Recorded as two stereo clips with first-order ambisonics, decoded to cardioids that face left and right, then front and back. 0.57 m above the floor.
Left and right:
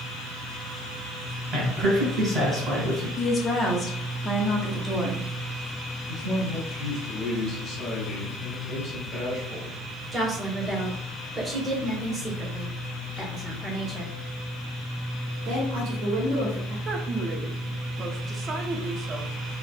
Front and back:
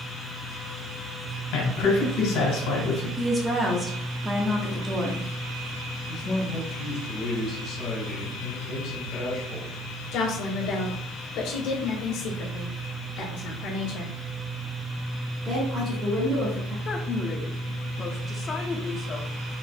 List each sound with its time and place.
1.5 s a man speaking: 25° right, 2.5 m
3.2 s a woman speaking: 125° left, 0.8 m
6.1 s a man speaking: 45° left, 2 m
10.1 s a woman speaking: 25° right, 1.9 m
15.4 s a woman speaking: 115° right, 2.5 m
16.9 s a woman speaking: 50° right, 0.7 m